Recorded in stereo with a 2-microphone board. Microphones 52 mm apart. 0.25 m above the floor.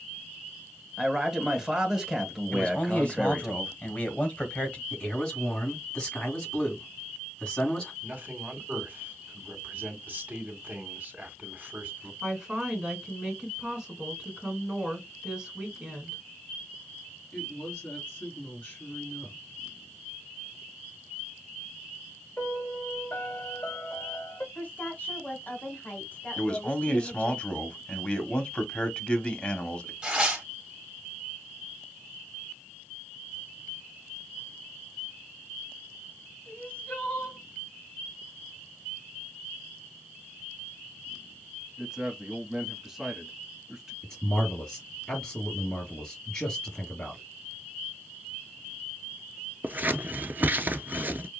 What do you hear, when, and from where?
1.0 s a man speaking: 15° right (ahead or behind), 1.6 m
2.5 s a man speaking: 25° left (ahead or behind), 1.5 m
4.9 s a man speaking: 20° left (ahead or behind), 2 m
8.0 s a man speaking: 35° right (ahead or behind), 1.8 m
12.2 s a woman speaking: 5° right (ahead or behind), 1.8 m
17.3 s a woman speaking: 40° left (ahead or behind), 3.5 m
22.4 s a piano: 40° left (ahead or behind), 4.5 m
24.6 s a woman speaking: 35° left (ahead or behind), 1.4 m
26.4 s a man speaking: 20° left (ahead or behind), 1.1 m
30.0 s tearing paper: 20° right (ahead or behind), 1.8 m
36.5 s crying: 30° left (ahead or behind), 1.6 m
41.8 s a man speaking: 5° right (ahead or behind), 1.4 m
44.0 s a man speaking: 25° left (ahead or behind), 3 m
49.6 s scissors: 40° right (ahead or behind), 0.6 m